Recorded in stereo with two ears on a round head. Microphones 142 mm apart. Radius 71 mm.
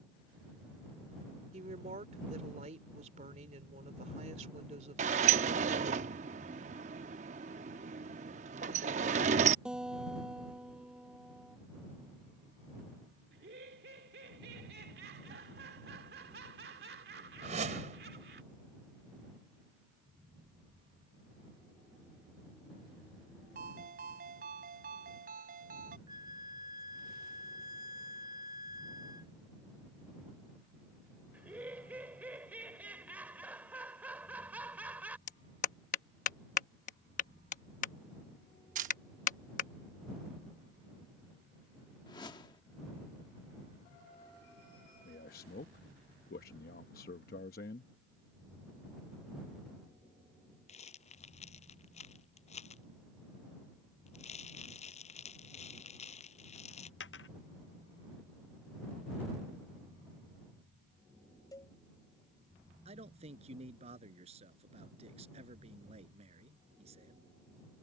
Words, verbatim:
He remarked that a light was burning in one of the highest windows of the house. May I smoke? Questioned the officer of Tarzan. I don't think you need bother yourself about Dick's ever being late, Mary, he said.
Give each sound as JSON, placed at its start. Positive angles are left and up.
{"t": 1.5, "sound": "a woman speaking", "side_deg": -45}
{"t": 5.0, "sound": "a sliding door", "side_deg": -45}
{"t": 9.7, "sound": "a guitar", "side_deg": -5}
{"t": 13.3, "sound": "laughter", "side_deg": -70}
{"t": 17.4, "sound": "a whoosh", "side_deg": -45}
{"t": 23.6, "sound": "a ringtone", "side_deg": -60}
{"t": 26.1, "sound": "a flute", "side_deg": -25}
{"t": 31.3, "sound": "laughter", "side_deg": -10}
{"t": 35.3, "sound": "a clap", "side_deg": 50}
{"t": 38.8, "sound": "a camera shutter", "side_deg": -50}
{"t": 42.1, "sound": "a whoosh", "side_deg": 25}
{"t": 45.0, "sound": "a man speaking", "side_deg": 65}
{"t": 50.7, "sound": "a rattle", "side_deg": 45}
{"t": 57.0, "sound": "a dropped coin", "side_deg": 80}
{"t": 61.5, "sound": "a cowbell", "side_deg": 25}
{"t": 62.9, "sound": "a man speaking", "side_deg": -40}